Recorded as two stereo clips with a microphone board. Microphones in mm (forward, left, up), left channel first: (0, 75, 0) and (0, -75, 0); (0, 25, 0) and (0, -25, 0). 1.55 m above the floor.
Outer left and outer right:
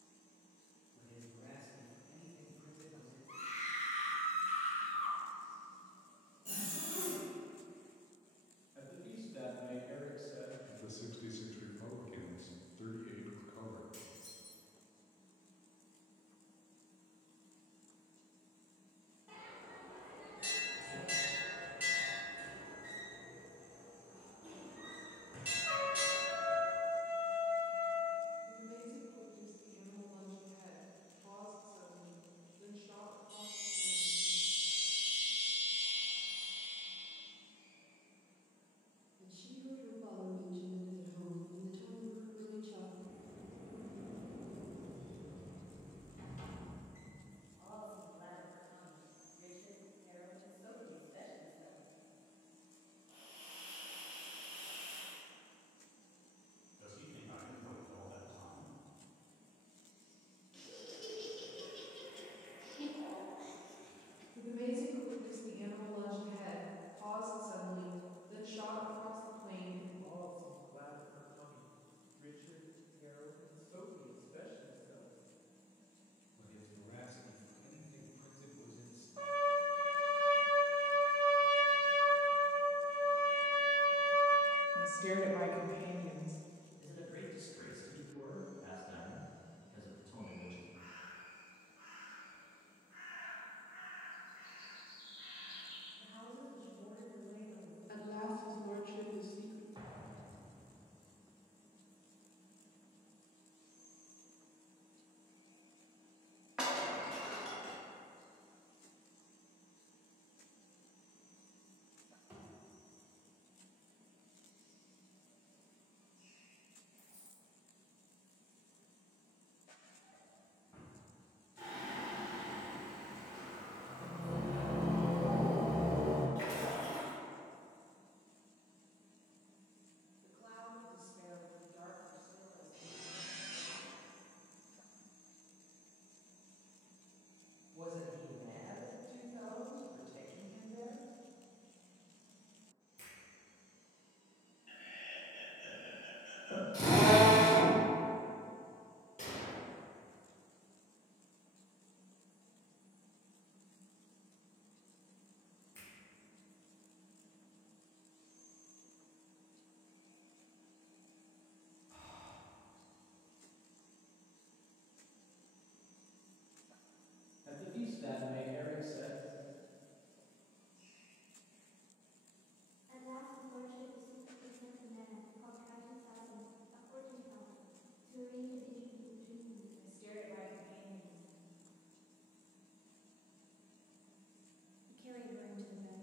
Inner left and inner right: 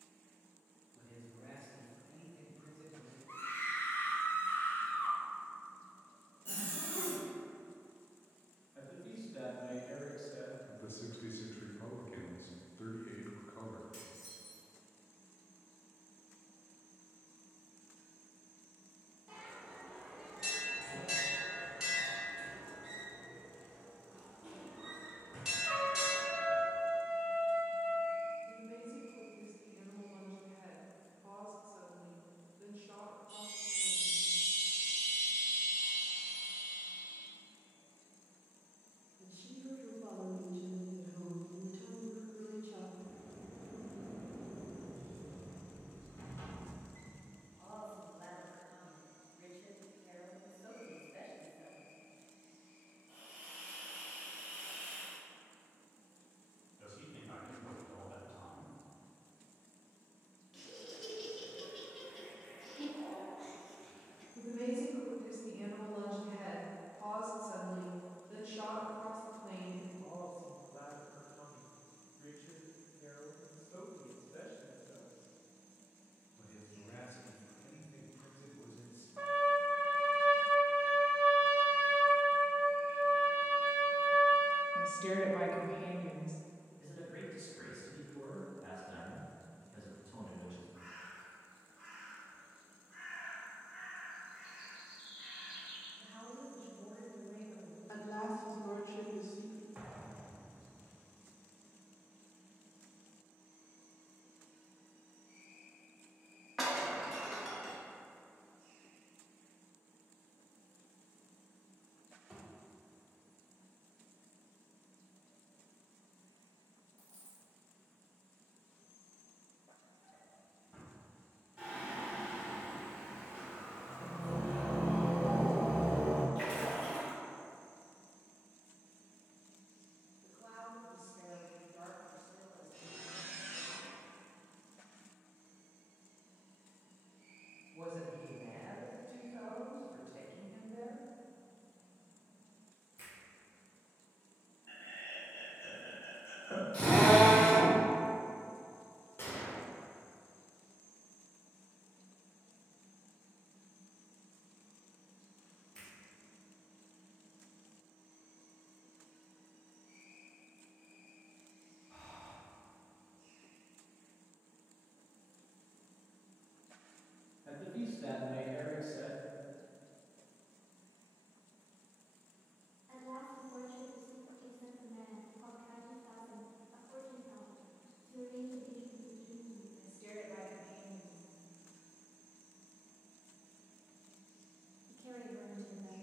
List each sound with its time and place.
0.9 s a man speaking: 30° left (ahead or behind), 0.7 m; by 3.2 s centre (ahead or behind), 2 m
3.3 s a scream: 50° left (ahead or behind), 0.6 m
6.5 s a zipper: 40° left (ahead or behind), 1.1 m
8.8 s a man speaking: 5° left (ahead or behind), 1.0 m
10.7 s a man speaking: 50° left (ahead or behind), 0.6 m
13.9 s dishes clattering: centre (ahead or behind), 1.9 m
19.3 s a bell: 10° right (ahead or behind), 1.2 m
25.7 s a trumpet: 15° right (ahead or behind), 0.8 m
28.5 s a woman speaking: 35° right (ahead or behind), 0.9 m
33.3 s a chime: centre (ahead or behind), 1.7 m
39.2 s a woman speaking: 35° right (ahead or behind), 0.9 m
43.0 s a sliding door: 55° left (ahead or behind), 0.9 m
47.6 s a woman speaking: 25° right (ahead or behind), 2.0 m
53.1 s a hiss: 25° right (ahead or behind), 1.5 m
56.8 s a man speaking: 25° right (ahead or behind), 1.8 m
60.5 s laughter: centre (ahead or behind), 0.9 m
64.3 s a woman speaking: 25° right (ahead or behind), 0.7 m
70.0 s a woman speaking: 65° left (ahead or behind), 0.9 m
76.4 s a man speaking: 45° left (ahead or behind), 0.6 m
79.2 s a trumpet: 30° right (ahead or behind), 0.6 m
84.8 s a woman speaking: 15° left (ahead or behind), 0.6 m
86.8 s a man speaking: 5° left (ahead or behind), 1.6 m
90.7 s a bird: 15° right (ahead or behind), 1.7 m
96.0 s a woman speaking: 45° left (ahead or behind), 1.2 m
97.9 s a woman speaking: 85° left, 0.6 m
99.8 s an explosion: 30° right (ahead or behind), 0.5 m
106.6 s breaking glass: 5° right (ahead or behind), 1.0 m
112.3 s a thud: 10° right (ahead or behind), 1.2 m
117.0 s a dropped coin: 20° left (ahead or behind), 1.4 m
120.0 s a drawer: 20° left (ahead or behind), 0.9 m
121.6 s singing: 20° right (ahead or behind), 1.3 m
126.3 s a splash: 20° left (ahead or behind), 1.6 m
130.2 s a woman speaking: 35° right (ahead or behind), 0.7 m
132.7 s a zipper: 25° left (ahead or behind), 1.7 m
137.7 s a woman speaking: 40° right (ahead or behind), 1.1 m
143.0 s a finger snap: 40° right (ahead or behind), 1.4 m
144.7 s laughter: 55° left (ahead or behind), 0.7 m
146.7 s a drill: 25° left (ahead or behind), 1.0 m
149.2 s a gunshot: 50° left (ahead or behind), 0.7 m
155.8 s a finger snap: 15° left (ahead or behind), 0.9 m
161.9 s breathing: 10° left (ahead or behind), 0.8 m
167.4 s a man speaking: 15° left (ahead or behind), 1.7 m
172.9 s a woman speaking: 45° right (ahead or behind), 1.2 m
179.8 s a woman speaking: 25° left (ahead or behind), 1.5 m
184.9 s a woman speaking: 80° right, 0.5 m